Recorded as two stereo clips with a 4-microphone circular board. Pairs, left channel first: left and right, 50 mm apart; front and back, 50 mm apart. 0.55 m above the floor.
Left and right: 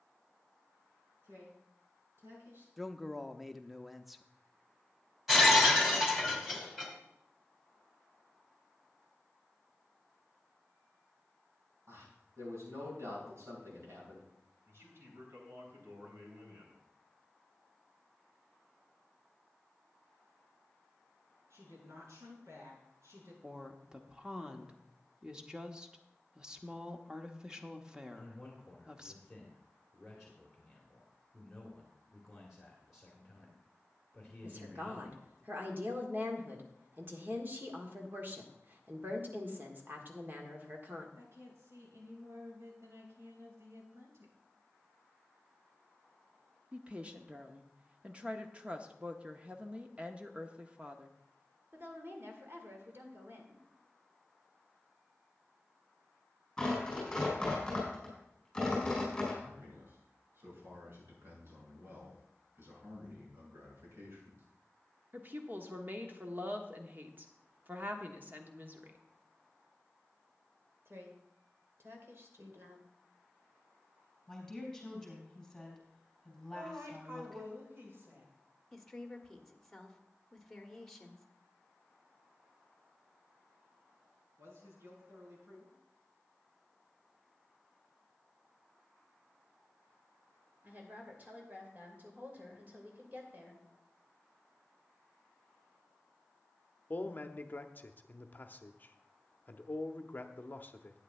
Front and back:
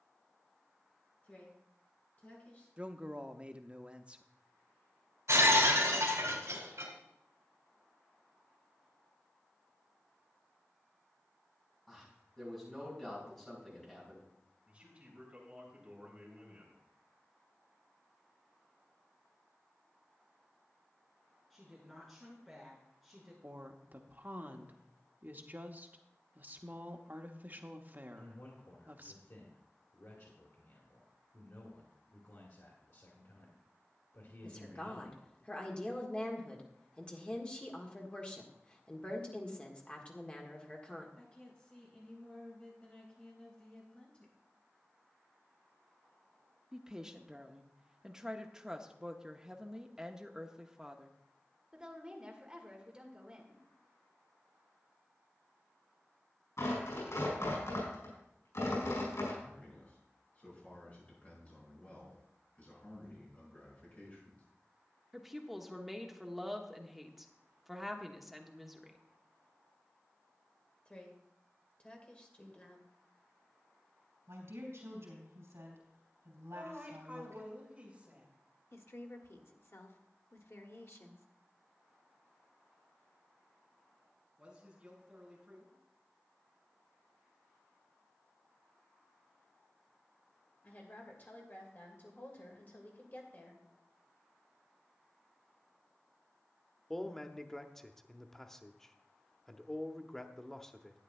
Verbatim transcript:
Three. Turkish. Drungarall made him no answer. There was no doubt that something had happened. Mister Tebrick unlocked the door and they went in. She did not shrink back. She did. For the pond is just a small artificial affair. And in one corner of is a thin, wretched-looking animal whom no one would glance at a second time. But he is her God, her ideal of manhood, and to him she offered worship and burnt incense after the manner of her kind. I can't see any more of it than I can of the Atlantic. Be patient, darling, and try to trust both your heavenly and your earthly Father. But they'll remain there forever if we don't go in. Happiness, so far as it depends on wealth, is a harmony of gratifications. Her pupils were made for love and hate, for happiness and misery. Three. Turkish street lamp. My dear children, he said, and laughed. All right, I will, he said. History repeats itself with variations. Was his guilt thoroughly proved? I had Robert telegraph them to hold her until we could get there. All men neglect it in the passage, and all regret the loss of it.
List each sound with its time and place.
1.2 s a woman speaking: 55° right, 5.5 m
2.8 s a man speaking: 175° right, 0.6 m
5.3 s breaking glass: 175° right, 2 m
11.9 s a man speaking: 85° right, 5 m
14.7 s a man speaking: 115° right, 3.5 m
21.5 s a woman speaking: 90° right, 6 m
23.4 s a woman speaking: 160° right, 0.9 m
28.1 s a man speaking: straight ahead, 1.9 m
34.4 s a woman speaking: 65° right, 1.7 m
41.2 s a woman speaking: 70° right, 3.5 m
46.7 s a woman speaking: 120° right, 0.7 m
51.7 s a woman speaking: 110° right, 1.9 m
56.6 s tearing paper: 10° left, 5 m
59.4 s a man speaking: 55° right, 6 m
65.1 s a woman speaking: 95° right, 1.1 m
70.8 s a woman speaking: 65° right, 2.0 m
74.3 s a woman speaking: 175° right, 3.5 m
76.5 s a woman speaking: 120° right, 2.5 m
78.7 s a woman speaking: 10° left, 1.3 m
84.4 s a man speaking: 105° right, 4.5 m
90.6 s a woman speaking: 45° right, 3 m
96.9 s a man speaking: 80° left, 0.7 m